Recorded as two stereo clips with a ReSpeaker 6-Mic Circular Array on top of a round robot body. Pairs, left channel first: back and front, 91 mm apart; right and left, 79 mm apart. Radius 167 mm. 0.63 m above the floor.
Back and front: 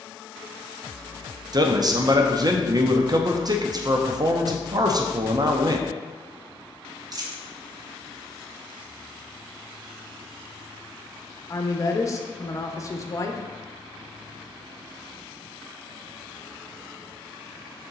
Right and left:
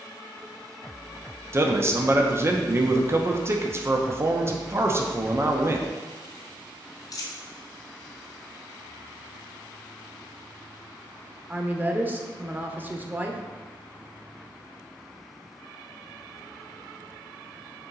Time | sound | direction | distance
1.5 | a man speaking | 35° left | 0.9 m
7.1 | a dropped coin | 45° right | 0.9 m
11.5 | a woman speaking | 145° left | 1.2 m